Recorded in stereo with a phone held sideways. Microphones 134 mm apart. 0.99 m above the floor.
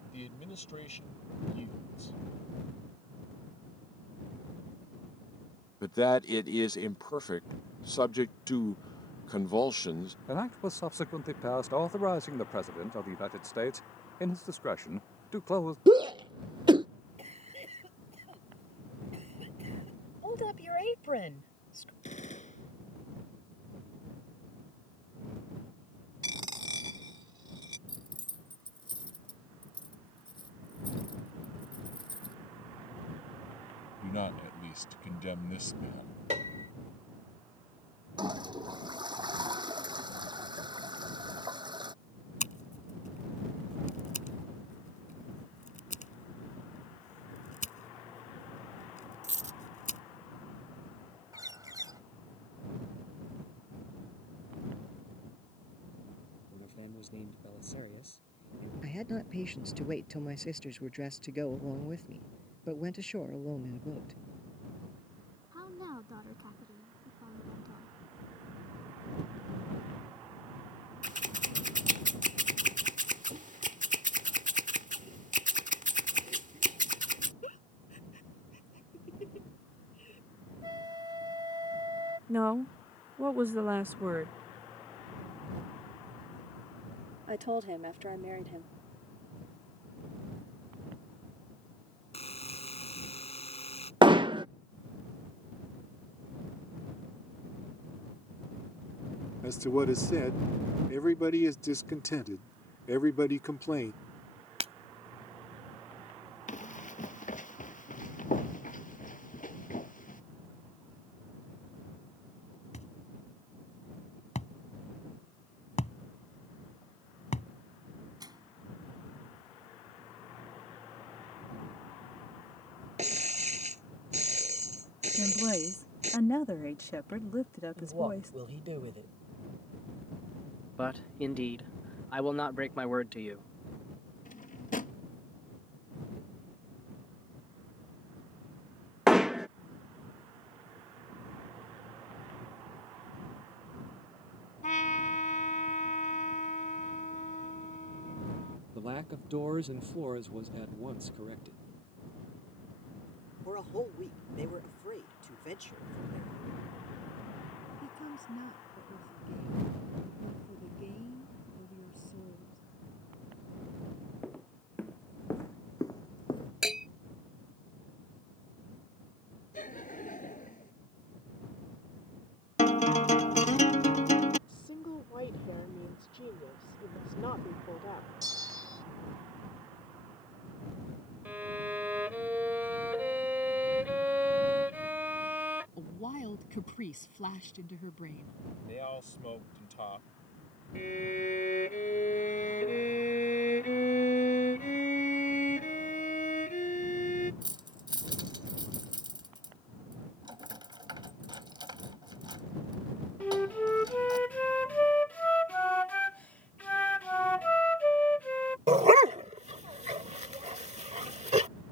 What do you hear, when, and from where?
0.1 s a man speaking: 55° left (ahead or behind)
5.8 s a man speaking: 30° left (ahead or behind)
10.3 s a man speaking: 20° left (ahead or behind)
15.9 s a shout: 35° right (ahead or behind)
17.2 s a cough: 55° right (ahead or behind)
20.2 s a woman speaking: 80° left
22.0 s a gunshot: 65° left (ahead or behind)
26.2 s a dropped coin: 30° right (ahead or behind)
27.9 s keys jangling: 40° left (ahead or behind)
34.0 s a man speaking: 75° left (ahead or behind)
36.3 s a piano: 55° right (ahead or behind)
38.2 s a toilet flushing: 35° right (ahead or behind)
42.4 s scissors: 70° left (ahead or behind)
49.2 s a dropped coin: 60° right (ahead or behind)
51.3 s a bird: 25° right (ahead or behind)
56.5 s a man speaking: 45° left (ahead or behind)
58.8 s a man speaking: 5° left (ahead or behind)
65.5 s a woman speaking: 30° right (ahead or behind)
71.0 s scissors: 70° right (ahead or behind)
77.4 s a giggle: 70° left (ahead or behind)
80.6 s a flute: 30° right (ahead or behind)
82.3 s a woman speaking: 15° right (ahead or behind)
87.3 s a woman speaking: 70° right (ahead or behind)
92.1 s a buzzer: 50° left (ahead or behind)
94.0 s hammering: 35° right (ahead or behind)
99.4 s a man speaking: 20° left (ahead or behind)
104.6 s breaking glass: 50° right (ahead or behind)
106.5 s running footsteps: 70° left (ahead or behind); by 110.2 s 80° left
112.7 s a thud: 60° left (ahead or behind)
118.2 s a microwave: 30° right (ahead or behind)
123.0 s breaking glass: 60° right (ahead or behind)
125.2 s a woman speaking: 20° left (ahead or behind)
127.8 s a man speaking: 50° right (ahead or behind)
130.8 s a man speaking: 10° left (ahead or behind)
134.2 s a drawer: 75° left (ahead or behind)
139.1 s hammering: 5° right (ahead or behind)
144.6 s a trumpet: 70° left (ahead or behind)
148.8 s a man speaking: 45° right (ahead or behind)
153.4 s a man speaking: 65° left (ahead or behind)
157.8 s a woman speaking: 75° left (ahead or behind)
164.2 s footsteps: 5° left (ahead or behind); by 166.5 s 35° left (ahead or behind)
166.6 s a bell: 5° right (ahead or behind)
169.5 s laughter: 75° left (ahead or behind)
172.6 s a guitar: 60° left (ahead or behind)
174.5 s a woman speaking: 40° left (ahead or behind)
178.2 s a bell: 25° right (ahead or behind)
181.2 s a violin: 15° right (ahead or behind)
185.8 s a woman speaking: 70° left (ahead or behind)
188.7 s a man speaking: 70° left (ahead or behind)
190.8 s a violin: 70° left (ahead or behind)
197.4 s keys jangling: 35° right (ahead or behind)
203.2 s a flute: 10° left (ahead or behind)
208.7 s a dog barking: 55° right (ahead or behind)